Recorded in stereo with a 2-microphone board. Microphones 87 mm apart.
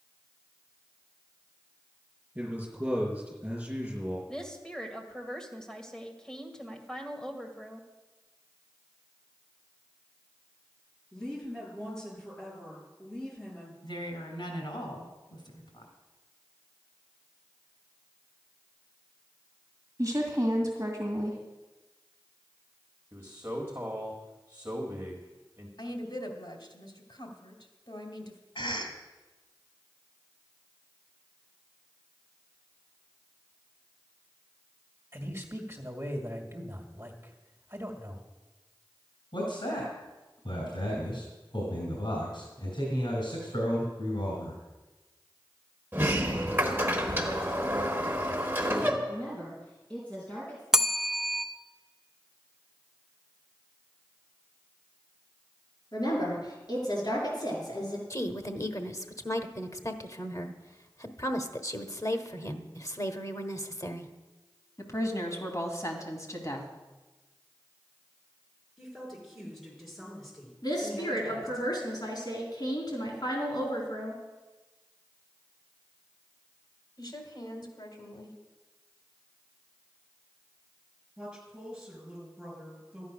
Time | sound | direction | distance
2.4 | a man speaking | 15° right (ahead or behind) | 5 m
4.3 | a woman speaking | 5° left (ahead or behind) | 1.9 m
11.1 | a woman speaking | 5° left (ahead or behind) | 6 m
13.8 | a woman speaking | 70° left (ahead or behind) | 3.5 m
20.0 | a woman speaking | 35° right (ahead or behind) | 2 m
23.1 | a man speaking | 30° right (ahead or behind) | 1.7 m
25.8 | a woman speaking | 65° left (ahead or behind) | 2.5 m
28.6 | a cough | 70° left (ahead or behind) | 2.5 m
35.1 | a man speaking | 30° right (ahead or behind) | 2 m
39.3 | a man speaking | 70° left (ahead or behind) | 3 m
45.9 | a sliding door | 25° right (ahead or behind) | 1.8 m
49.1 | a woman speaking | 15° left (ahead or behind) | 3.5 m
50.7 | a bell | 5° right (ahead or behind) | 0.7 m
55.9 | a woman speaking | 55° left (ahead or behind) | 6 m
58.1 | a woman speaking | 40° left (ahead or behind) | 1.0 m
64.8 | a woman speaking | 40° left (ahead or behind) | 2.5 m
68.8 | a woman speaking | 5° right (ahead or behind) | 5.5 m
70.6 | a woman speaking | 55° left (ahead or behind) | 4 m
77.0 | a woman speaking | 55° left (ahead or behind) | 2.5 m
81.2 | a woman speaking | 10° right (ahead or behind) | 6 m